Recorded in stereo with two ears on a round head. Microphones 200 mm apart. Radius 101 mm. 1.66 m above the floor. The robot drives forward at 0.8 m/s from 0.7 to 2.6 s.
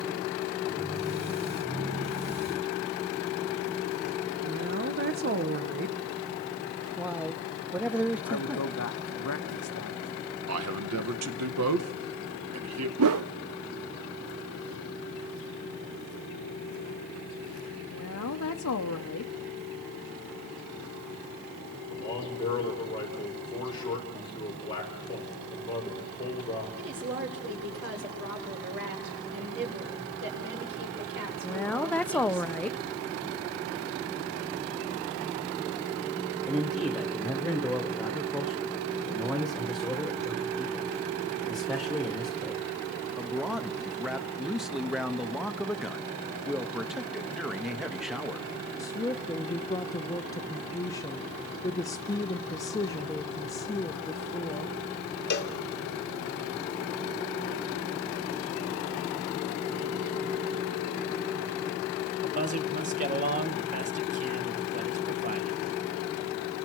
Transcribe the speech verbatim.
No, that's all right. Well, whatever there is to do. Go back to breakfast. I have endeavored to do both, and here. Well, that's all right. The long barrel of a rifle, four short into a black point, above a cold rock. It is largely because of Robert the rat and Dibble that men keep the cats. Well, that's all right. And indeed, I can never endure with agriculture, the noise and disorder of dirty people, especially in this place. A broad wrapped loosely round the lock of a gun will protect it during a heavy shower. Swiftly we brought the work to completion with the speed and precision they had concealed before. The buzzard must get along the best it can with what is provided.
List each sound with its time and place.
4.4 s a woman speaking: 45° right (ahead or behind), 1.1 m
7.0 s a man speaking: 5° right (ahead or behind), 0.7 m
8.3 s a man speaking: 70° left (ahead or behind), 1.4 m
10.5 s a man speaking: 85° right, 1.8 m
13.0 s a whoosh: 70° right (ahead or behind), 0.6 m
17.9 s a woman speaking: 75° left (ahead or behind), 1.1 m
21.9 s a man speaking: 20° left (ahead or behind), 6.5 m
26.8 s a woman speaking: 55° right (ahead or behind), 6.5 m
31.4 s a woman speaking: 5° left (ahead or behind), 0.8 m
36.4 s a man speaking: centre (ahead or behind), 1.5 m
43.2 s a man speaking: centre (ahead or behind), 0.9 m
48.8 s a woman speaking: 15° left (ahead or behind), 0.7 m
55.3 s a cowbell: 45° left (ahead or behind), 1.2 m
62.2 s a man speaking: 35° right (ahead or behind), 1.6 m